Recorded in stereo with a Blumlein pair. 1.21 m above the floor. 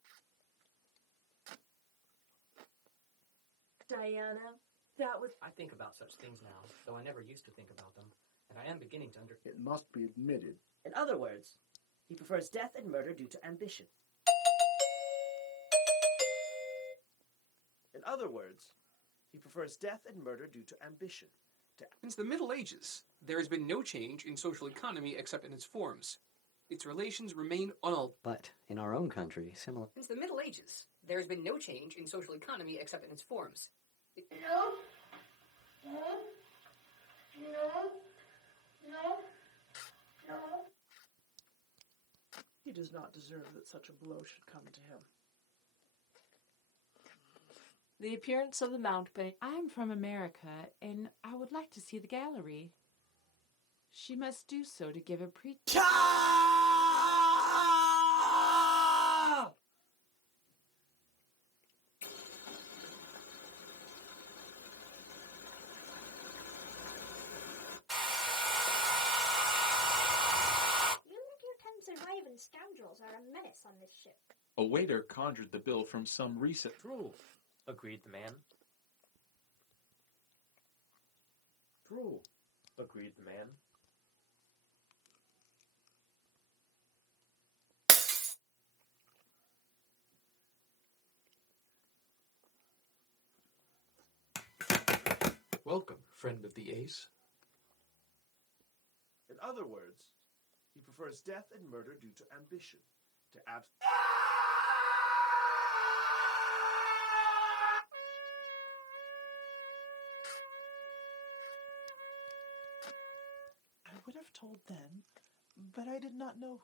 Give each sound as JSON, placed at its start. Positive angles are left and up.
{"t": 3.9, "sound": "a woman speaking", "azimuth_deg": -55, "distance_m": 0.9}
{"t": 5.4, "sound": "a man speaking", "azimuth_deg": -40, "distance_m": 1.6}
{"t": 9.4, "sound": "a man speaking", "azimuth_deg": 55, "distance_m": 0.5}
{"t": 10.8, "sound": "a man speaking", "azimuth_deg": -40, "distance_m": 0.7}
{"t": 14.3, "sound": "a doorbell", "azimuth_deg": 5, "distance_m": 1.3}
{"t": 17.9, "sound": "a man speaking", "azimuth_deg": 20, "distance_m": 0.6}
{"t": 22.0, "sound": "a man speaking", "azimuth_deg": -30, "distance_m": 0.8}
{"t": 28.2, "sound": "a man speaking", "azimuth_deg": 25, "distance_m": 0.5}
{"t": 30.0, "sound": "a man speaking", "azimuth_deg": 45, "distance_m": 1.2}
{"t": 34.3, "sound": "a child speaking", "azimuth_deg": -35, "distance_m": 1.7}
{"t": 42.6, "sound": "a woman speaking", "azimuth_deg": -40, "distance_m": 1.3}
{"t": 48.0, "sound": "a woman speaking", "azimuth_deg": 30, "distance_m": 1.0}
{"t": 49.4, "sound": "a woman speaking", "azimuth_deg": 25, "distance_m": 0.5}
{"t": 55.7, "sound": "a scream", "azimuth_deg": -20, "distance_m": 1.4}
{"t": 62.0, "sound": "boiling", "azimuth_deg": 55, "distance_m": 0.9}
{"t": 67.9, "sound": "a hair dryer", "azimuth_deg": -5, "distance_m": 1.9}
{"t": 71.0, "sound": "a woman speaking", "azimuth_deg": 35, "distance_m": 1.1}
{"t": 74.6, "sound": "a man speaking", "azimuth_deg": 55, "distance_m": 0.6}
{"t": 76.8, "sound": "a man speaking", "azimuth_deg": 0, "distance_m": 0.8}
{"t": 81.8, "sound": "a man speaking", "azimuth_deg": 55, "distance_m": 0.6}
{"t": 87.9, "sound": "breaking glass", "azimuth_deg": -30, "distance_m": 0.7}
{"t": 94.3, "sound": "a zipper", "azimuth_deg": 15, "distance_m": 0.6}
{"t": 95.7, "sound": "a woman speaking", "azimuth_deg": 15, "distance_m": 1.2}
{"t": 99.3, "sound": "a man speaking", "azimuth_deg": -5, "distance_m": 1.0}
{"t": 103.8, "sound": "a scream", "azimuth_deg": -10, "distance_m": 1.9}
{"t": 107.9, "sound": "a trumpet", "azimuth_deg": -65, "distance_m": 0.9}
{"t": 113.8, "sound": "a woman speaking", "azimuth_deg": 15, "distance_m": 0.9}